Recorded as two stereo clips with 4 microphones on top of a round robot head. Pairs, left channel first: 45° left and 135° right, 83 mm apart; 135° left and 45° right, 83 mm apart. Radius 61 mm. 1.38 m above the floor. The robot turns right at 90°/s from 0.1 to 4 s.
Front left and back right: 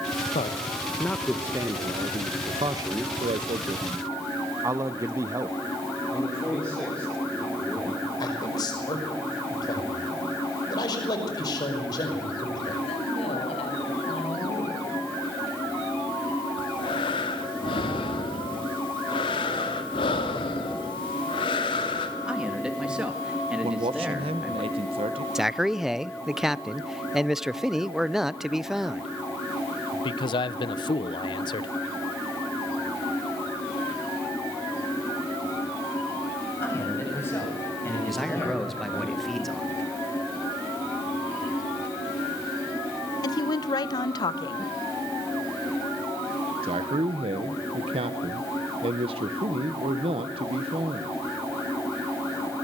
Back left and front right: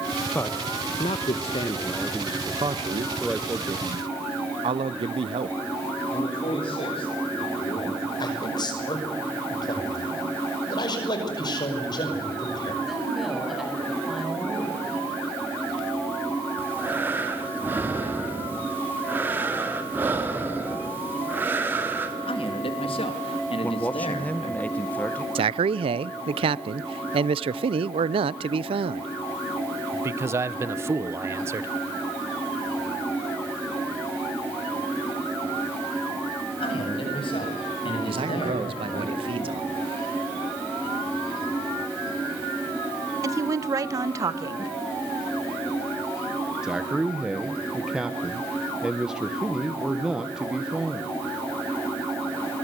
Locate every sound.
0.3 s a man speaking: 55° left, 1.2 m; by 3.1 s 55° right, 1.2 m
3.2 s a man speaking: 150° right, 0.5 m; by 5.6 s 75° right, 0.5 m
6.1 s a man speaking: 125° left, 5.5 m
8.2 s a man speaking: 95° left, 6 m
12.8 s a woman speaking: 40° left, 7.5 m
16.6 s breathing: 20° left, 2.5 m
22.2 s a man speaking: 145° left, 2.5 m
23.6 s a man speaking: 155° right, 0.9 m
25.4 s a man speaking: 50° right, 0.5 m
29.9 s a man speaking: 15° left, 0.6 m
36.6 s a man speaking: 110° left, 8 m
38.1 s a man speaking: 40° right, 2 m
43.2 s a woman speaking: 5° left, 1.2 m
46.6 s a man speaking: 130° right, 1.0 m